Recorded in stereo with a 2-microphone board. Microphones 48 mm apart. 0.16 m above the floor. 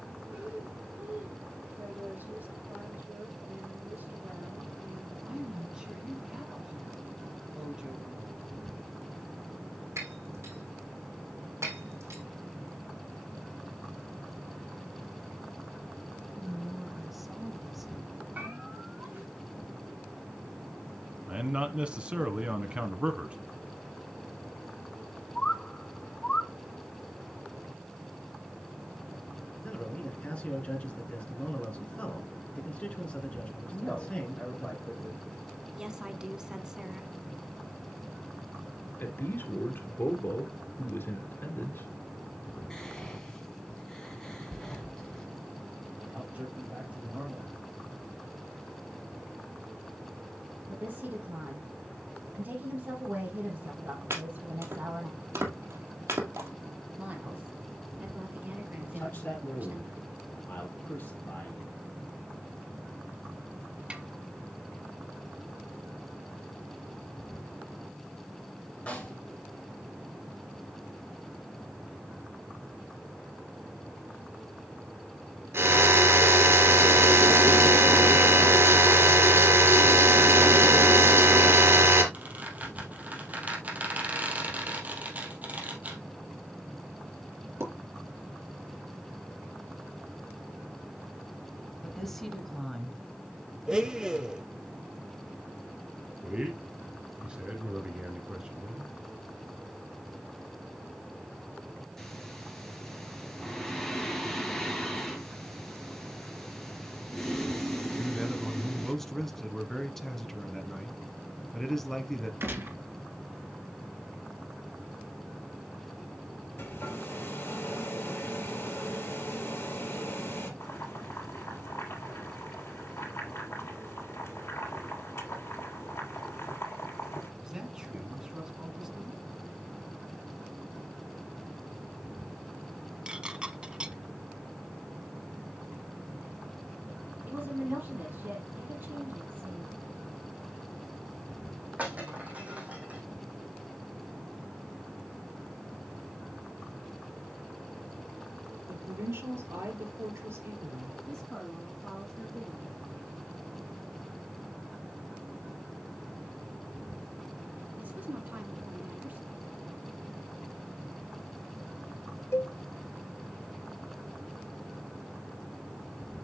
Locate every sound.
0.3 s breathing: 40° right (ahead or behind), 3 m
1.8 s a woman speaking: 45° right (ahead or behind), 5.5 m
5.2 s a woman speaking: 20° right (ahead or behind), 4 m
10.0 s breaking glass: 80° right, 4 m
16.4 s a woman speaking: 5° right (ahead or behind), 1.2 m
18.4 s a bell: 40° right (ahead or behind), 6 m
21.3 s a man speaking: 25° right (ahead or behind), 1.2 m
25.4 s a bird: 30° left (ahead or behind), 0.7 m
29.6 s a man speaking: 25° left (ahead or behind), 2.5 m
33.7 s a man speaking: 15° left (ahead or behind), 5 m
35.7 s a woman speaking: 15° right (ahead or behind), 1.4 m
39.0 s a man speaking: 55° left (ahead or behind), 2 m
42.7 s whispering: 15° left (ahead or behind), 1.7 m
46.0 s a man speaking: 30° right (ahead or behind), 5.5 m
50.7 s a woman speaking: 40° right (ahead or behind), 5 m
54.1 s chopping: 70° right (ahead or behind), 2 m
57.0 s a woman speaking: 40° right (ahead or behind), 3.5 m
58.8 s a man speaking: 45° left (ahead or behind), 4 m
63.9 s a snare drum: 25° right (ahead or behind), 1.8 m
68.9 s a snare drum: 25° left (ahead or behind), 4.5 m
75.5 s a drill: 65° right (ahead or behind), 3 m
82.1 s a squeak: 35° right (ahead or behind), 2.5 m
87.6 s a pop: 65° right (ahead or behind), 3.5 m
91.8 s a woman speaking: 5° left (ahead or behind), 1.8 m
93.7 s a blender: 15° right (ahead or behind), 0.9 m
96.2 s a man speaking: 20° right (ahead or behind), 1.7 m
102.0 s breathing: 5° left (ahead or behind), 3.5 m
107.9 s a man speaking: 5° left (ahead or behind), 1.2 m
112.4 s a gunshot: 55° right (ahead or behind), 2 m
116.6 s a hair dryer: 55° left (ahead or behind), 3.5 m
120.6 s boiling: 70° left (ahead or behind), 3.5 m
127.4 s a man speaking: 15° right (ahead or behind), 1.9 m
133.1 s dishes clattering: 20° right (ahead or behind), 0.9 m
137.3 s a woman speaking: 50° right (ahead or behind), 5.5 m
141.8 s breaking glass: 30° right (ahead or behind), 4.5 m
148.7 s a woman speaking: 70° right (ahead or behind), 3.5 m
151.1 s a woman speaking: 10° left (ahead or behind), 4.5 m
157.8 s a woman speaking: 40° right (ahead or behind), 1.9 m
162.3 s a cowbell: 70° left (ahead or behind), 0.5 m